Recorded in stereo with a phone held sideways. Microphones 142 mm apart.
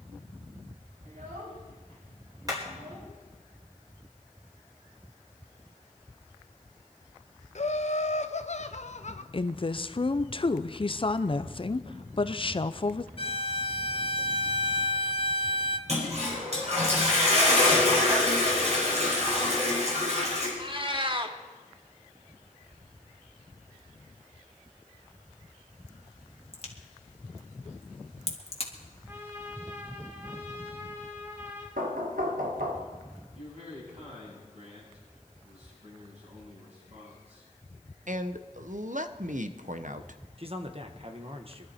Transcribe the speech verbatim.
In this room, too, he saw nothing but a shelf over... And let me point out... She's on the deck having orange juice.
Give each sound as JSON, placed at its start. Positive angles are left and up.
{"t": 1.0, "sound": "a child speaking", "side_deg": -80, "distance_m": 7.0}
{"t": 2.5, "sound": "hammering", "side_deg": -25, "distance_m": 4.5}
{"t": 7.5, "sound": "laughter", "side_deg": 55, "distance_m": 0.6}
{"t": 9.3, "sound": "a woman speaking", "side_deg": 40, "distance_m": 0.6}
{"t": 13.2, "sound": "a violin", "side_deg": 40, "distance_m": 0.8}
{"t": 15.9, "sound": "a toilet flushing", "side_deg": -50, "distance_m": 5.5}
{"t": 20.6, "sound": "a cat meowing", "side_deg": -35, "distance_m": 1.1}
{"t": 26.5, "sound": "a crack", "side_deg": 45, "distance_m": 1.8}
{"t": 29.1, "sound": "a trumpet", "side_deg": -15, "distance_m": 5.0}
{"t": 31.8, "sound": "knocking", "side_deg": -75, "distance_m": 1.5}
{"t": 33.3, "sound": "a man speaking", "side_deg": -55, "distance_m": 9.0}
{"t": 38.1, "sound": "a man speaking", "side_deg": -65, "distance_m": 0.8}
{"t": 40.4, "sound": "a man speaking", "side_deg": -45, "distance_m": 1.2}